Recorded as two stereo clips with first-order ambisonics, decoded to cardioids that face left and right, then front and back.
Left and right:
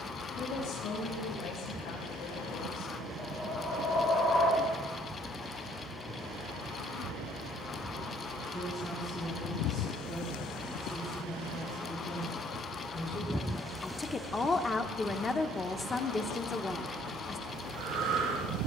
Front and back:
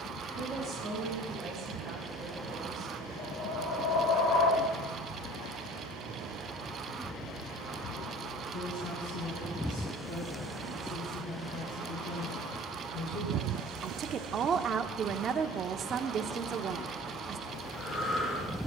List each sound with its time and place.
0.3 s a woman speaking: 95° left, 4 m
3.2 s a whoosh: 30° left, 2.5 m
8.5 s a woman speaking: 20° left, 3 m
13.8 s a woman speaking: 150° left, 0.7 m
17.5 s breathing: 65° right, 6 m